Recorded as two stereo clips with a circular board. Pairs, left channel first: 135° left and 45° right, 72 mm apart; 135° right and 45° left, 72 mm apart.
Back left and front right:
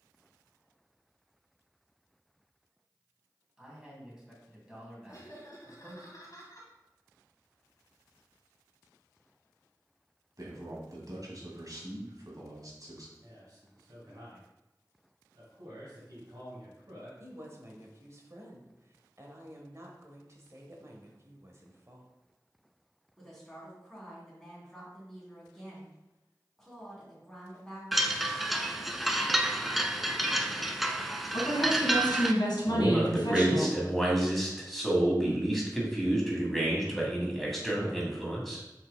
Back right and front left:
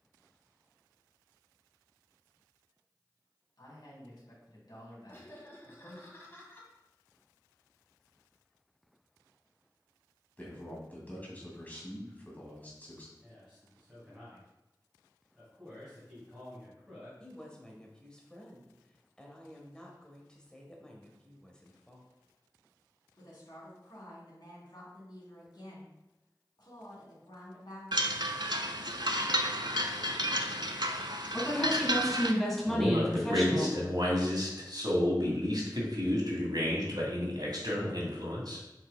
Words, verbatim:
I hadn't expected a dollar back. They have robbed the Duchess of her sleeve for the last six... Yes, and so can I. Of course, if he called me a crook... He was my nephew's friend, and I am not going to say that my nephew was in fault. With a startled cry, the man dropped the needler again, clawed at the ground back. But perhaps he wants to invest money in the greatest and wisest soul be least confused or deranged by any external influence.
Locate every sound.
3.6 s a man speaking: 130° right, 3 m
5.1 s laughter: 170° left, 2.5 m
10.4 s a man speaking: 70° right, 2 m
13.2 s a man speaking: 35° right, 2.5 m
17.2 s a woman speaking: 60° right, 1.3 m
23.2 s a woman speaking: 140° right, 3 m
27.9 s a chime: 45° left, 0.6 m
31.3 s a woman speaking: 140° left, 2.5 m
32.7 s a man speaking: 45° left, 2 m